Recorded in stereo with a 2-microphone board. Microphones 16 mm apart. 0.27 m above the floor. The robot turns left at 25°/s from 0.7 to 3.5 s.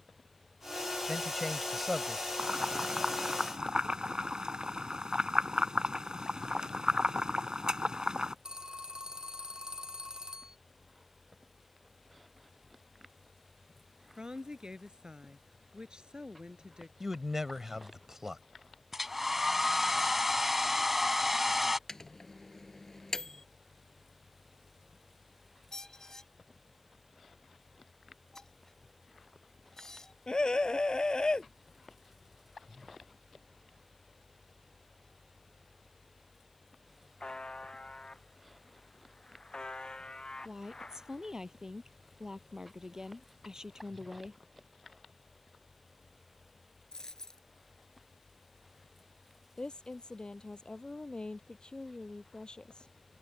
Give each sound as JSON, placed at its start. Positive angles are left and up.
{"t": 1.1, "sound": "a man speaking", "side_deg": 10}
{"t": 2.4, "sound": "boiling", "side_deg": -65}
{"t": 8.4, "sound": "a phone ringing", "side_deg": -50}
{"t": 14.2, "sound": "a woman speaking", "side_deg": -70}
{"t": 17.0, "sound": "a man speaking", "side_deg": -25}
{"t": 18.9, "sound": "a hair dryer", "side_deg": -15}
{"t": 21.9, "sound": "a microwave", "side_deg": 30}
{"t": 25.7, "sound": "a squeak", "side_deg": 40}
{"t": 30.3, "sound": "a scream", "side_deg": 65}
{"t": 37.2, "sound": "a buzzer", "side_deg": 75}
{"t": 40.5, "sound": "a woman speaking", "side_deg": -40}
{"t": 46.9, "sound": "a dropped coin", "side_deg": 45}
{"t": 49.6, "sound": "a woman speaking", "side_deg": 75}